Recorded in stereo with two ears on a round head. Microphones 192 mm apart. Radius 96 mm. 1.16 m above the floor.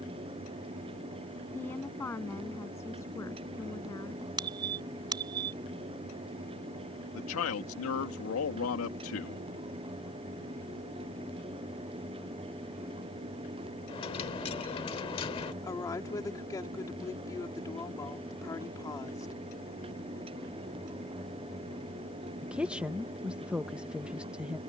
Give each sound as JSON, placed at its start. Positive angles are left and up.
{"t": 1.5, "sound": "a woman speaking", "side_deg": 10}
{"t": 4.4, "sound": "a squeak", "side_deg": -20}
{"t": 7.2, "sound": "a man speaking", "side_deg": 75}
{"t": 13.9, "sound": "a dropped coin", "side_deg": 25}
{"t": 15.6, "sound": "a woman speaking", "side_deg": 15}
{"t": 22.4, "sound": "a woman speaking", "side_deg": -5}